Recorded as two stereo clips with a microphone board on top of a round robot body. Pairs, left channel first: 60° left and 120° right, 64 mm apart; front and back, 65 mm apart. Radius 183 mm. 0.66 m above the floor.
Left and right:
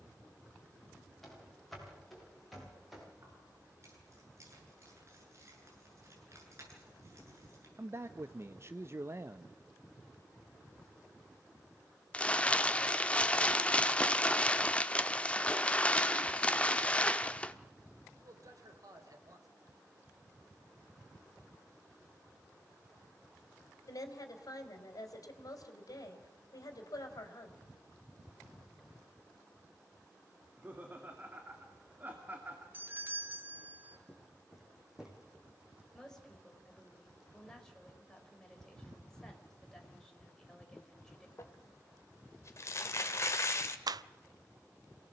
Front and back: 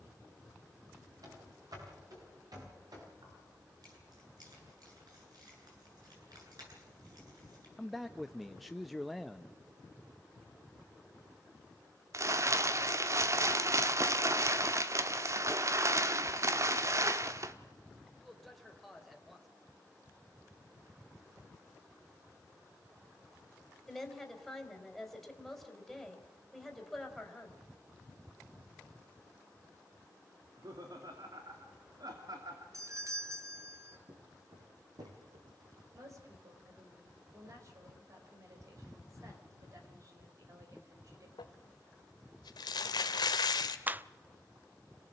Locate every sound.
1.2 s running footsteps: 145° left, 9.5 m; by 3.0 s 155° left, 9.5 m
3.1 s keys jangling: 165° right, 9 m
7.8 s a man speaking: 90° right, 0.9 m
12.1 s crumpling: 135° left, 0.6 m
18.2 s a man speaking: 90° right, 3.5 m
23.8 s a woman speaking: 85° left, 3.5 m
30.4 s laughter: straight behind, 2.5 m
32.7 s a doorbell: 165° right, 1.9 m
34.1 s footsteps: 150° left, 3.5 m; by 35.9 s 175° left, 3 m
35.9 s a woman speaking: 140° left, 4.5 m
41.4 s crumpling: 10° left, 1.1 m
43.9 s a clap: 115° right, 0.7 m